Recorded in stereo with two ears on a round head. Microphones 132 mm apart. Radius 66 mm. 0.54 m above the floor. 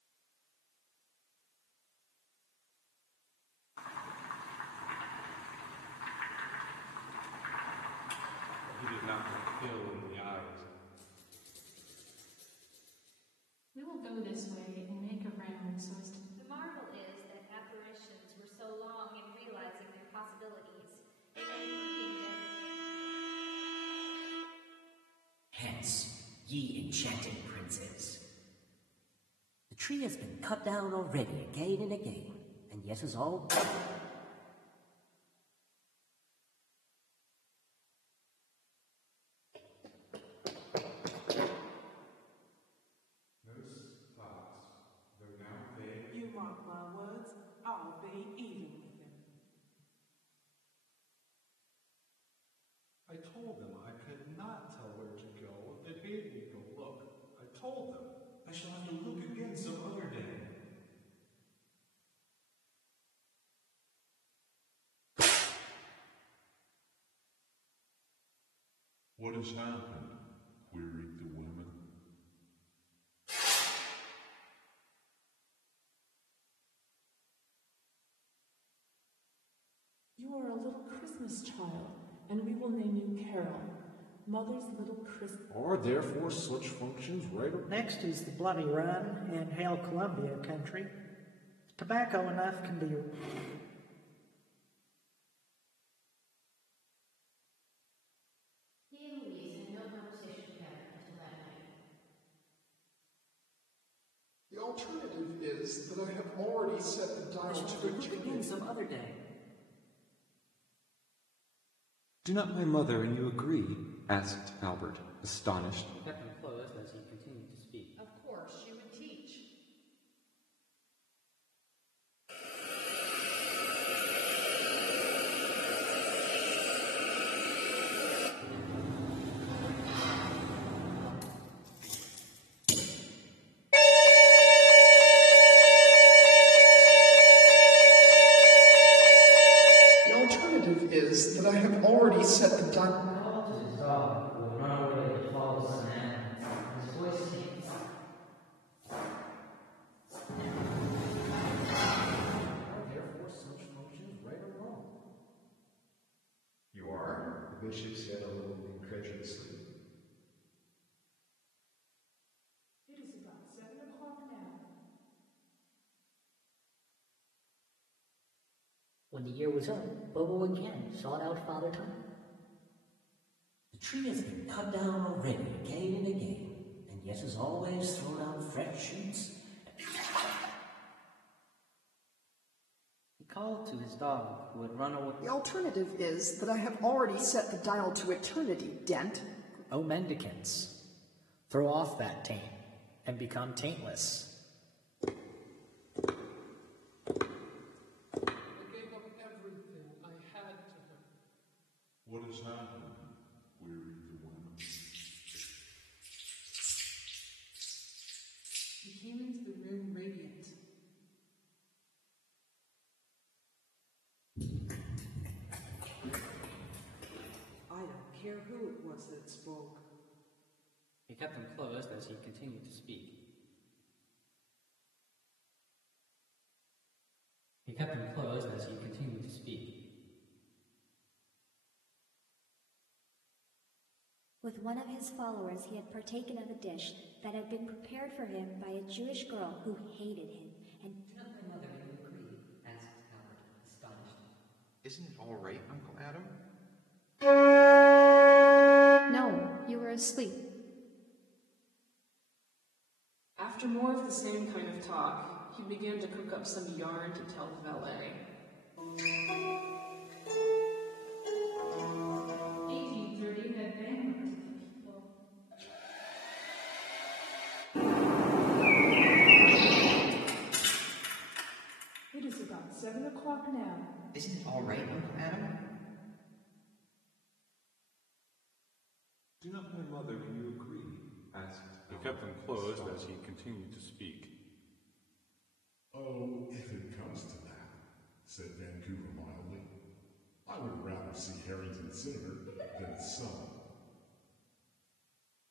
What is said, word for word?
He did not kill in the eyes. We will go this way and make a round so as to... The marvel is that apparitions were so long in realizing their possibilities, and including their... Hence, ye enchanted princes. The tree has been cut down already again and again, and yet is all... I told them I could not tell where to go if they bade me go look. I told them I shall have to look again some other day. What has happened? Queried the women. You are a little Christmas child, and we will name you Carol, Mother's little Christmas. Are therefore such functions right up? Next is the Bloody Run and Hail Columbia country. Tobacco enough can be... He and Louise had no conversation together until that night. The alternative is that I have already set the dial to begin some other day. Do not my mother and you agree? Asked Albert, astonished. He kept him closed as he continued to speak. Of course, she would teach. The alternative is that I have already set the dial. Bishop said a little incredulously. It is about seven o'clock now. When the year was up, Bobo again sought out Father Time. The tree has been cut down already again and again, and yet has always thrown out fresh shoots. He called to his dog, who had run away. The alternative is that I have already set the dial to eternity, Dent. O mendicants, throw off that taint and become taintless. I gave up everything I had to him. What has happened? Queried the woman. He came into the room radiant. Care who it was that spoke. He kept them closed as he continued to speak. He kept them closed as he continued to speak. With one of his followers, he had partaken of a dish that had been prepared for him by a Jewish girl who hated him. And do not my mother and you agree? Asked Albert, astonished. Isn't it all right, Uncle Adam? No, you were asleep. After more of the same kind of talk, he began to cook up some yarn to tell the valet. eighteen thirty had bankrupted people. It is about seven o'clock now. Isn't it all right, Uncle Adam? Do not my mother and you agree? Asked. He kept them closed as he continued to speak. Oh, if it comes to that, said Vancouver mildly, I would rather see Harrington Cinder than his son.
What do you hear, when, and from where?
3.8 s boiling: 80° left, 2.5 m
8.7 s a man speaking: 55° right (ahead or behind), 3 m
11.0 s a squeak: 55° left (ahead or behind), 6.5 m
13.8 s a woman speaking: 10° left (ahead or behind), 4 m
16.4 s a woman speaking: 40° right (ahead or behind), 5 m
21.4 s a violin: 80° right, 1.3 m
25.5 s a woman speaking: 75° right (ahead or behind), 3.5 m
29.7 s a man speaking: 15° right (ahead or behind), 0.7 m
33.5 s a door slam: 70° left (ahead or behind), 2 m
39.5 s running footsteps: 60° right (ahead or behind), 1.9 m; by 41.6 s 65° right (ahead or behind), 1.3 m
43.4 s a man speaking: 55° left (ahead or behind), 4.5 m
46.1 s a woman speaking: 45° right (ahead or behind), 1.4 m
53.1 s a man speaking: 15° right (ahead or behind), 6 m
58.5 s a man speaking: 75° left (ahead or behind), 4 m
65.2 s a crack: 60° right (ahead or behind), 0.6 m
69.2 s a man speaking: 75° right (ahead or behind), 4 m
73.3 s tearing paper: 65° left (ahead or behind), 4.5 m
80.2 s a woman speaking: 65° right (ahead or behind), 2.5 m
85.5 s a man speaking: 45° left (ahead or behind), 1.1 m
87.7 s a man speaking: 15° right (ahead or behind), 1.0 m
93.1 s a drawer: centre (ahead or behind), 1.6 m
98.9 s a woman speaking: 20° right (ahead or behind), 7 m
104.5 s a woman speaking: 35° right (ahead or behind), 5.5 m
107.5 s a man speaking: 30° left (ahead or behind), 1.6 m
112.2 s a man speaking: 25° left (ahead or behind), 0.7 m
115.9 s a man speaking: 35° left (ahead or behind), 1.0 m
118.0 s a woman speaking: 60° right (ahead or behind), 5.5 m
122.3 s a hiss: 55° left (ahead or behind), 0.8 m
128.4 s a sliding door: 40° right (ahead or behind), 6.5 m
131.2 s scissors: 45° left (ahead or behind), 4.5 m
133.7 s an alarm: 35° left (ahead or behind), 2 m
140.1 s a woman speaking: 70° right (ahead or behind), 3.5 m
143.0 s a man speaking: 85° left, 6.5 m
146.4 s footsteps: 55° left (ahead or behind), 6.5 m; by 150.2 s 30° left (ahead or behind), 9.5 m
150.3 s a sliding door: 75° left (ahead or behind), 4.5 m
152.6 s a man speaking: 65° left (ahead or behind), 5.5 m
156.7 s a man speaking: 65° left (ahead or behind), 6.5 m
162.9 s a woman speaking: 40° left (ahead or behind), 6.5 m
169.1 s a man speaking: 30° right (ahead or behind), 2 m
173.7 s a man speaking: 35° right (ahead or behind), 2 m
179.8 s a splash: 40° right (ahead or behind), 1.0 m
183.2 s a man speaking: 25° right (ahead or behind), 1.1 m
185.2 s a woman speaking: 15° left (ahead or behind), 0.7 m
189.7 s a man speaking: 20° right (ahead or behind), 0.6 m
195.0 s tapping: 20° left (ahead or behind), 0.6 m
198.6 s a woman speaking: 45° right (ahead or behind), 3 m
202.1 s a man speaking: 35° right (ahead or behind), 6 m
204.6 s chewing: 5° right (ahead or behind), 5.5 m
208.8 s a woman speaking: 35° left (ahead or behind), 3 m
214.4 s running footsteps: 60° left (ahead or behind), 1.4 m; by 217.6 s 85° left, 5.5 m
217.7 s a woman speaking: 45° right (ahead or behind), 1.1 m
221.1 s a man speaking: 45° right (ahead or behind), 1.4 m
227.7 s a man speaking: 40° right (ahead or behind), 5.5 m
234.4 s a woman speaking: 45° right (ahead or behind), 1.0 m
241.1 s a man speaking: 45° right (ahead or behind), 6.5 m
244.8 s a man speaking: 10° right (ahead or behind), 1.2 m
247.2 s a flute: 20° left (ahead or behind), 0.9 m
249.1 s a woman speaking: 5° left (ahead or behind), 0.7 m
253.4 s a woman speaking: 25° right (ahead or behind), 2.5 m
258.8 s a guitar: 60° left (ahead or behind), 5.5 m
262.7 s a woman speaking: 45° left (ahead or behind), 7 m
265.5 s a hair dryer: 70° left (ahead or behind), 1.1 m
267.8 s a bird: 45° left (ahead or behind), 3 m
270.1 s crushing: 70° left (ahead or behind), 3.5 m
272.1 s a woman speaking: 30° left (ahead or behind), 1.7 m
274.1 s a man speaking: 70° right (ahead or behind), 3 m
279.4 s a man speaking: 30° left (ahead or behind), 1.9 m
281.9 s a man speaking: 10° right (ahead or behind), 1.0 m
285.9 s a man speaking: 50° left (ahead or behind), 3.5 m
292.4 s a giggle: 85° left, 7.5 m